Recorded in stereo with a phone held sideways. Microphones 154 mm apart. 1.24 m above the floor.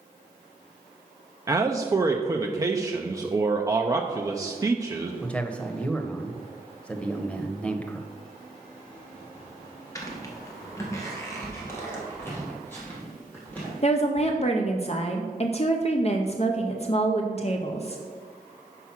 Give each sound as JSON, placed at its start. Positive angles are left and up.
{"t": 1.5, "sound": "a man speaking", "side_deg": -20, "distance_m": 0.5}
{"t": 5.2, "sound": "a man speaking", "side_deg": 5, "distance_m": 0.8}
{"t": 9.9, "sound": "footsteps", "side_deg": 20, "distance_m": 1.3}
{"t": 13.8, "sound": "a woman speaking", "side_deg": 45, "distance_m": 0.5}